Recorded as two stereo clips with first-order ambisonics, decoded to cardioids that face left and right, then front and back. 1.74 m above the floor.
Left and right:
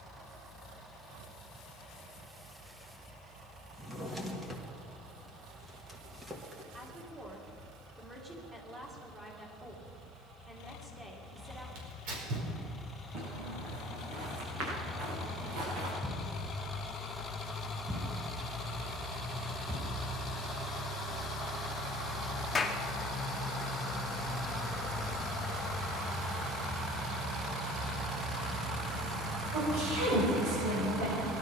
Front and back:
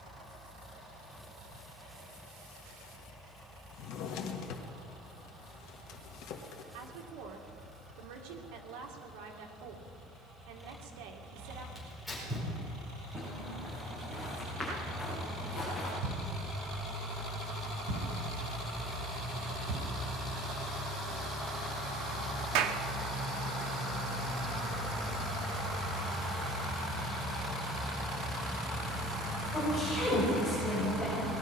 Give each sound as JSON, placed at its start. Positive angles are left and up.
{"t": 3.7, "sound": "a drawer", "azimuth_deg": -10, "distance_m": 1.6}
{"t": 6.7, "sound": "a woman speaking", "azimuth_deg": -165, "distance_m": 2.5}
{"t": 11.8, "sound": "tearing paper", "azimuth_deg": -85, "distance_m": 4.5}
{"t": 13.1, "sound": "footsteps", "azimuth_deg": -95, "distance_m": 6.5}
{"t": 16.0, "sound": "a thud", "azimuth_deg": -165, "distance_m": 6.5}
{"t": 22.6, "sound": "a clap", "azimuth_deg": 165, "distance_m": 1.0}
{"t": 29.5, "sound": "a woman speaking", "azimuth_deg": -80, "distance_m": 7.5}